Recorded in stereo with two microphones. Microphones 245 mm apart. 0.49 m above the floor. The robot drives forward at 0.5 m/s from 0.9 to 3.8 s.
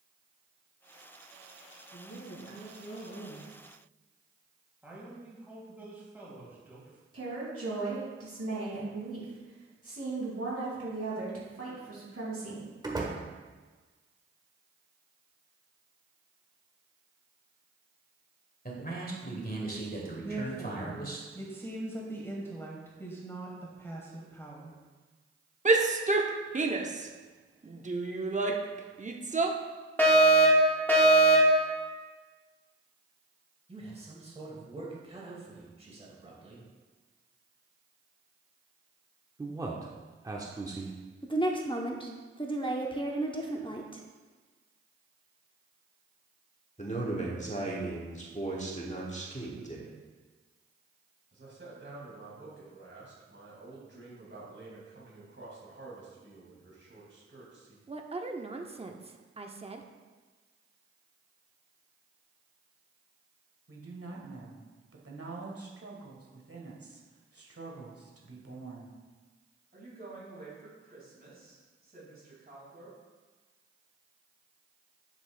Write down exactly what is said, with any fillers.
Terror, joy, dismay, and relief seemed one after the other to fight for supremacy. At last, we began to see that the return fire was. It seems that the intellect is not a passive power. Mister Penis, do you like pizza? You have some sort of work cut out for you, she said abruptly. To what? Asked Lucy. But the next moment, the delay appeared in a different light. The note of anxiety in his voice did not escape David. As I sat down to my book at last, my old dream about Lena coming across the harvest field in her short skirts seemed... What utter nonsense, I said. We do not know, but the knowledge struggles within us, struggles to be born. Are you going away for Christmas? Said Mister Calthorpe.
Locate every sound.
1.9 s a woman speaking: 45° left (ahead or behind), 3 m; by 3.5 s 60° left (ahead or behind), 2.5 m
4.8 s a man speaking: 5° right (ahead or behind), 3.5 m
7.1 s a woman speaking: 75° right (ahead or behind), 4 m
12.8 s a door slam: 15° right (ahead or behind), 1.2 m
18.6 s a man speaking: 40° left (ahead or behind), 2 m
20.2 s a woman speaking: 10° left (ahead or behind), 2.5 m
25.6 s a shout: 30° right (ahead or behind), 0.8 m
30.0 s a fire alarm: 10° left (ahead or behind), 1.9 m
33.7 s a man speaking: 25° right (ahead or behind), 2.5 m
39.4 s a man speaking: 15° right (ahead or behind), 0.9 m
41.2 s a woman speaking: 20° left (ahead or behind), 0.7 m
46.8 s a man speaking: 30° left (ahead or behind), 1.5 m
51.3 s a man speaking: 50° right (ahead or behind), 3.5 m
57.9 s a woman speaking: 25° right (ahead or behind), 0.7 m
63.7 s a woman speaking: 70° right (ahead or behind), 1.8 m
69.7 s a woman speaking: 40° right (ahead or behind), 4 m